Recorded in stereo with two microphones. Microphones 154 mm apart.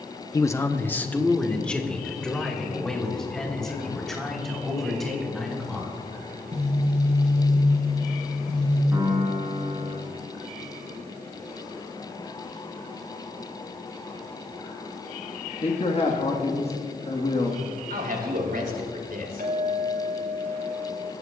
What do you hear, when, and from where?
0.3 s a man speaking: 20° left (ahead or behind), 0.6 m; by 6.0 s centre (ahead or behind), 5.5 m
6.5 s a phone buzzing: 50° right (ahead or behind), 5 m
8.9 s a piano: 20° right (ahead or behind), 5.5 m
15.6 s a man speaking: 40° left (ahead or behind), 1.3 m
17.9 s a man speaking: 70° right (ahead or behind), 3.5 m
19.4 s a clink: 65° right (ahead or behind), 5 m